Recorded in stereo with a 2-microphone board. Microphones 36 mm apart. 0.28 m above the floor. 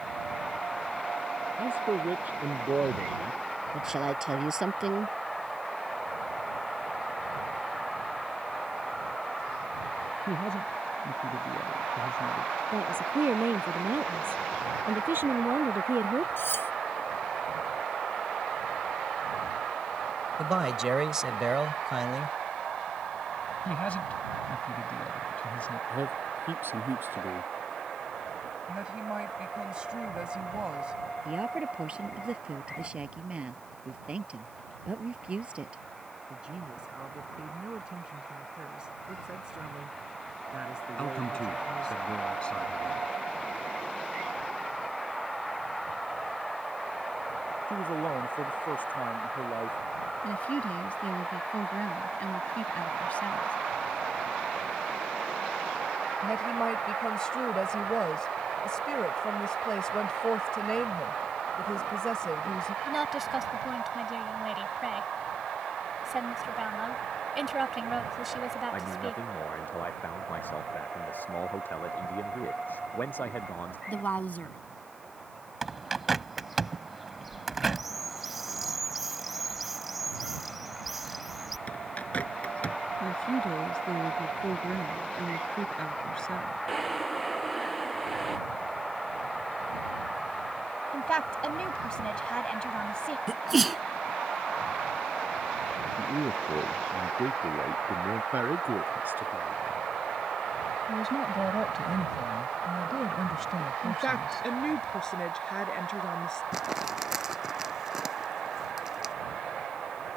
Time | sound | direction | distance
1.6 | a man speaking | 50° right (ahead or behind) | ?
3.7 | a woman speaking | 15° right (ahead or behind) | ?
10.3 | a man speaking | 25° left (ahead or behind) | ?
12.7 | a woman speaking | 70° right (ahead or behind) | ?
16.4 | cutlery clinking | 75° left (ahead or behind) | ?
20.4 | a man speaking | 15° right (ahead or behind) | ?
23.6 | a man speaking | 40° left (ahead or behind) | ?
25.9 | a man speaking | 85° right | ?
28.7 | a woman speaking | 25° right (ahead or behind) | ?
31.2 | a woman speaking | 35° right (ahead or behind) | ?
36.3 | a man speaking | 30° right (ahead or behind) | ?
41.0 | a man speaking | 30° left (ahead or behind) | ?
47.7 | a man speaking | 45° left (ahead or behind) | ?
50.2 | a woman speaking | 40° left (ahead or behind) | ?
56.2 | a woman speaking | 20° left (ahead or behind) | ?
62.9 | a woman speaking | 5° right (ahead or behind) | ?
68.7 | a man speaking | 55° left (ahead or behind) | ?
73.9 | a woman speaking | 50° left (ahead or behind) | ?
75.6 | a bird | 5° right (ahead or behind) | ?
81.7 | a bird | 40° left (ahead or behind) | ?
83.0 | a woman speaking | 25° left (ahead or behind) | ?
86.7 | a drawer | centre (ahead or behind) | ?
90.9 | a woman speaking | 30° left (ahead or behind) | ?
93.3 | a sneeze | 5° right (ahead or behind) | ?
96.0 | a man speaking | 40° right (ahead or behind) | ?
98.3 | a man speaking | 65° right (ahead or behind) | ?
100.9 | a woman speaking | 5° left (ahead or behind) | ?
103.8 | a woman speaking | 15° left (ahead or behind) | ?
106.5 | crumpling | 15° right (ahead or behind) | ?